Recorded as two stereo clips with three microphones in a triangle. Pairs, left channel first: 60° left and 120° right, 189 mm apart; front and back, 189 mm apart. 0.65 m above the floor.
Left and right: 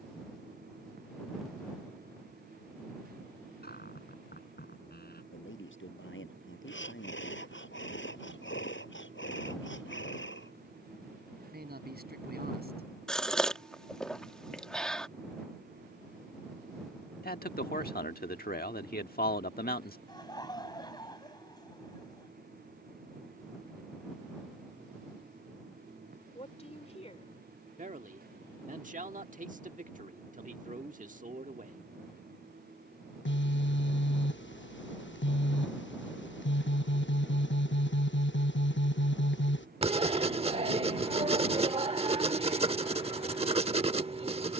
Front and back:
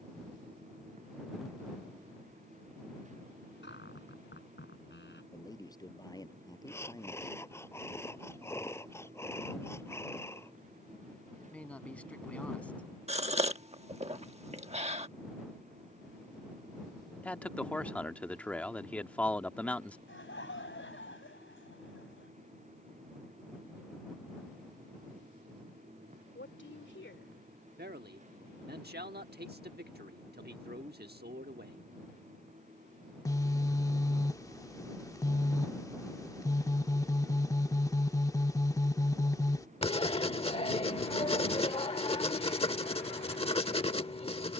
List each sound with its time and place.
3.6 s a cupboard door: 25° left
5.3 s a man speaking: 70° left
6.7 s breathing: 75° left
11.4 s a man speaking: 85° right
13.1 s a gasp: 145° left
17.2 s a man speaking: 80° left
20.1 s laughter: 10° right
26.4 s a woman speaking: 5° left
27.8 s a man speaking: 160° right
33.2 s a phone buzzing: 75° left
39.8 s writing: 60° right